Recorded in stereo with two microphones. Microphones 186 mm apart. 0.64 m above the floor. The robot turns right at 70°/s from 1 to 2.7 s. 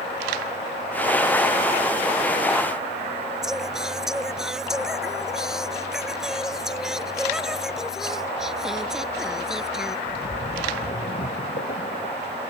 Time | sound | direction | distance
3.4 | singing | 5° right (ahead or behind) | ?
10.1 | a splash | 60° left (ahead or behind) | ?